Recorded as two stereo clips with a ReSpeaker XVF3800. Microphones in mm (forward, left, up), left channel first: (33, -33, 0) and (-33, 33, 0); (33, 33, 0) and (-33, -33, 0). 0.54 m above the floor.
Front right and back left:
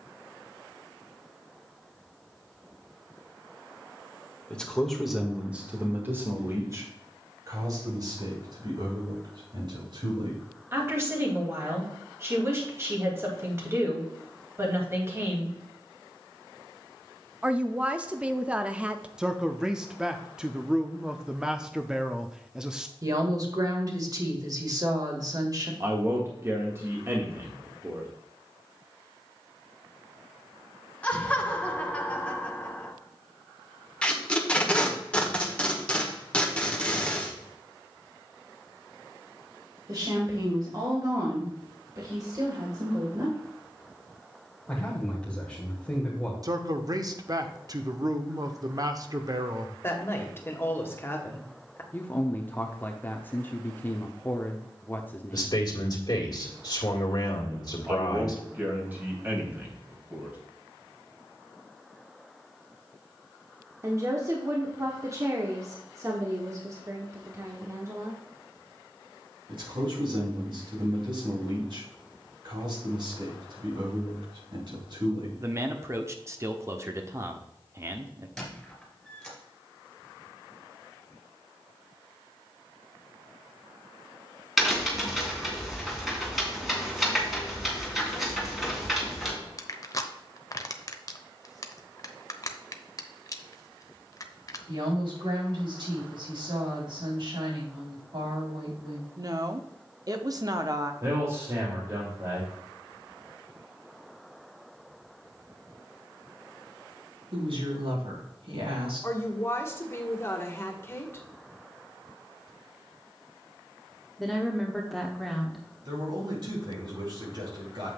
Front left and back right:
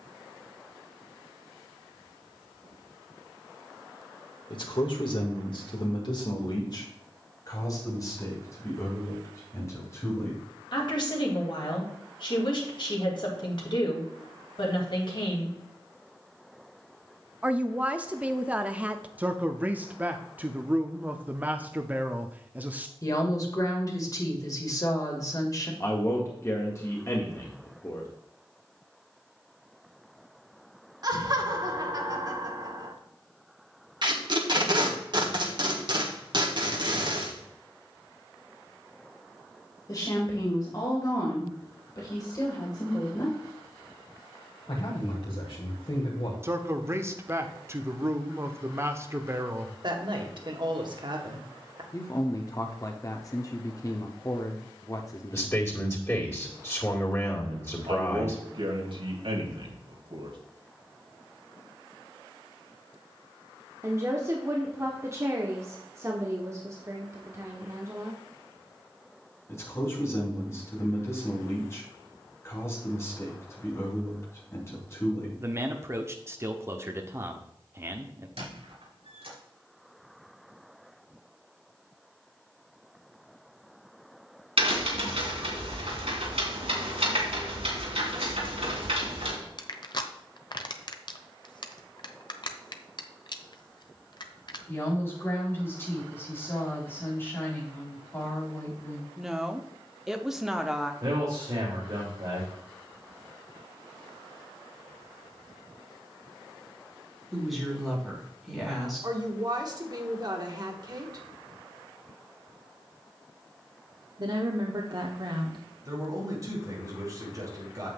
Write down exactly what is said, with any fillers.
Its close resemblance to the medicinal leech caused the mistake to be overlooked until too late. After sitting a while, she wished she had something to do, but nothing came. Are you wise to be without a hat? Zarko raced back to the room of the master barrel as a... He almost ground his teeth as he saw the sunshine. I won't guarantee anything for it. The champagne was all gone, but he still had some gold left. I have in my possession a thing that what? Zarko raced back to the room of the master barrel. That night in Olaf's cabin. You've only talked like that since you became a horrid what's his name. The spaceman's face swung around in surprise. I won't guarantee anything for it. And Joseph wouldn't pluck the cherries, somebody was whispering to the tiny Angela. Its close resemblance to the medicinal leech caused the mistake to be overlooked until too late. The man approached still closer to Tom, and... He almost ground his teeth as he saw the sun shining on the far white rim. No, it was not I. They all stammer, don't they? Who was your lover? He asked. Are you wise to be without a hat, Kate? Then I remembered that ground. There were only two things which suggested God.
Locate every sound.
4.5 s a man speaking: 30° left, 1.9 m; by 10.4 s 105° left, 5 m
10.7 s a woman speaking: 75° left, 3 m
17.4 s a woman speaking: 175° right, 0.6 m
19.2 s a man speaking: 155° right, 0.6 m
23.0 s a woman speaking: 90° left, 2 m
25.8 s a man speaking: 85° left, 1.7 m
31.0 s laughter: 115° right, 1.5 m
34.0 s tape being pulled: 120° right, 1.4 m
39.9 s a woman speaking: 90° left, 2.0 m
44.7 s a man speaking: 30° left, 2 m
46.4 s a man speaking: 170° left, 1.0 m
49.8 s a woman speaking: 110° right, 1.8 m
51.9 s a man speaking: 10° left, 0.9 m
55.3 s a man speaking: 10° right, 2 m
57.9 s a man speaking: 155° right, 3 m
63.8 s a woman speaking: 175° left, 1.2 m
69.5 s a man speaking: 105° left, 3.5 m
75.4 s a man speaking: straight behind, 0.9 m
78.4 s a squeak: 130° right, 3.5 m
84.6 s a crack: 135° right, 3 m
89.6 s crushing: 5° left, 0.9 m
94.7 s a woman speaking: 110° left, 4 m
99.2 s a woman speaking: 140° left, 0.9 m
101.0 s a man speaking: 175° right, 2.5 m
107.3 s a woman speaking: 135° left, 4.5 m
109.0 s a woman speaking: 105° right, 1.9 m
114.2 s a woman speaking: 135° right, 1.1 m
115.8 s a man speaking: 170° left, 4.5 m